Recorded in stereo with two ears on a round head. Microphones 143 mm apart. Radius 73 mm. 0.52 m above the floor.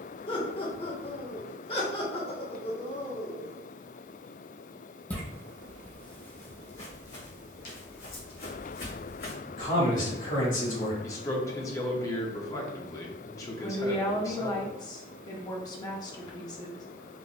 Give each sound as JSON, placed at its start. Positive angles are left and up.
{"t": 0.3, "sound": "laughter", "side_deg": 35, "distance_m": 1.2}
{"t": 5.1, "sound": "footsteps", "side_deg": 10, "distance_m": 1.2}
{"t": 9.5, "sound": "a man speaking", "side_deg": 50, "distance_m": 1.9}
{"t": 11.0, "sound": "a man speaking", "side_deg": 20, "distance_m": 0.7}
{"t": 13.6, "sound": "a woman speaking", "side_deg": 25, "distance_m": 0.6}